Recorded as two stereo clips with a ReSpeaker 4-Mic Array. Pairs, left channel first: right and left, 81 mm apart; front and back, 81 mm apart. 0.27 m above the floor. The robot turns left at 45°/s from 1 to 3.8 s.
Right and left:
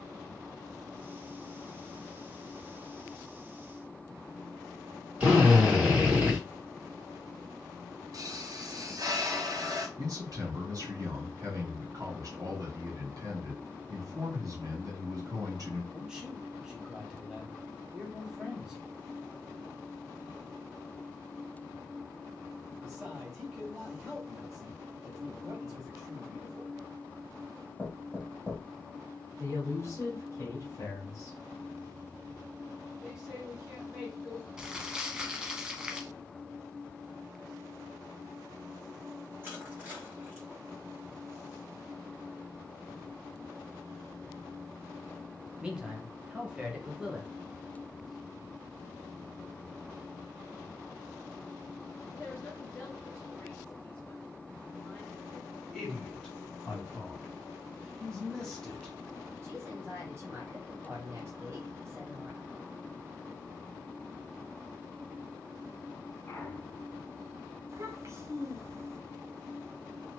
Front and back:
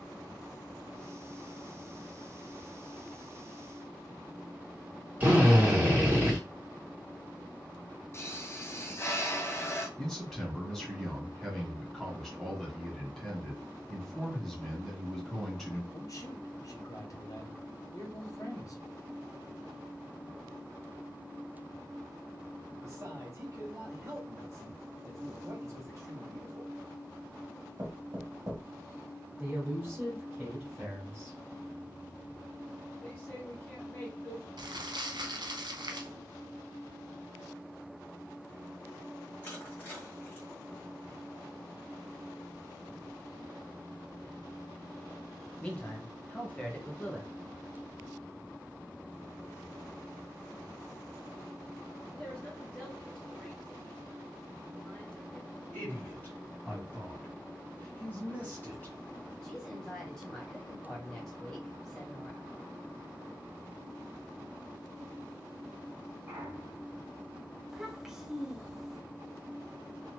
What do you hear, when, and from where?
5.2 s a drill: 140° left, 1.7 m
8.1 s a pop: 55° left, 0.8 m
10.0 s a man speaking: 80° left, 1.7 m
15.9 s a man speaking: 10° left, 1.4 m
22.8 s a man speaking: 170° left, 1.4 m
27.8 s knocking: 150° right, 1.5 m
29.4 s a woman speaking: 115° right, 1.7 m
33.0 s a woman speaking: 20° left, 1.0 m
34.6 s crumpling: 170° left, 0.6 m
39.4 s crushing: 50° left, 1.8 m
45.6 s a man speaking: 35° left, 0.9 m
52.1 s a woman speaking: 70° right, 1.0 m
55.7 s a man speaking: 20° right, 1.7 m
59.4 s a woman speaking: 80° left, 1.8 m
66.3 s a clunk: 145° right, 1.4 m
67.7 s a child speaking: 95° left, 0.8 m